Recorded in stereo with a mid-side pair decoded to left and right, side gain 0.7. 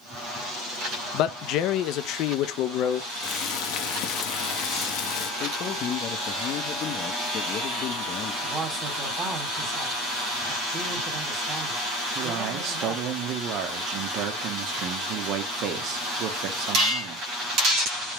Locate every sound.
1.1 s a man speaking: 60° left, 0.6 m
3.2 s boiling: 55° left, 0.8 m
5.4 s a man speaking: 45° left, 0.7 m
8.4 s a man speaking: 30° right, 1.8 m
12.2 s a man speaking: 55° right, 1.3 m